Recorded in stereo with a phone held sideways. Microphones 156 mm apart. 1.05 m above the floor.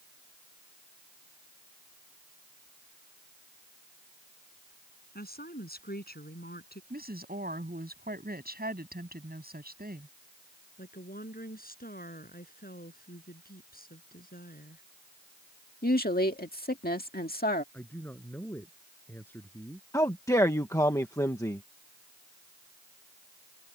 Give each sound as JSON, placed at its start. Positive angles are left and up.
{"t": 5.2, "sound": "a woman speaking", "side_deg": 80}
{"t": 6.9, "sound": "a woman speaking", "side_deg": -80}
{"t": 10.8, "sound": "a woman speaking", "side_deg": 70}
{"t": 15.8, "sound": "a woman speaking", "side_deg": 75}
{"t": 17.7, "sound": "a man speaking", "side_deg": 10}
{"t": 19.9, "sound": "a man speaking", "side_deg": 20}